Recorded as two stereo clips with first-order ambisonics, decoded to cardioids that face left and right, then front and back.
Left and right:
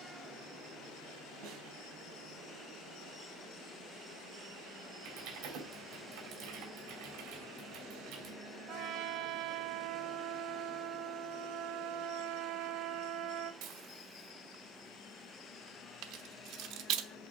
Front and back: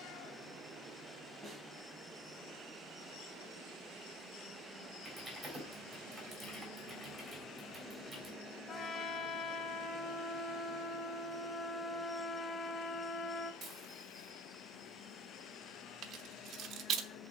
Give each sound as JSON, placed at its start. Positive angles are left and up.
{"t": 1.4, "sound": "a snare drum", "azimuth_deg": -110, "distance_m": 4.0}
{"t": 5.0, "sound": "typing on a keyboard", "azimuth_deg": -100, "distance_m": 3.5}
{"t": 8.7, "sound": "a trumpet", "azimuth_deg": -60, "distance_m": 0.9}
{"t": 13.6, "sound": "dishes clattering", "azimuth_deg": -110, "distance_m": 1.7}
{"t": 16.0, "sound": "keys jangling", "azimuth_deg": -130, "distance_m": 0.9}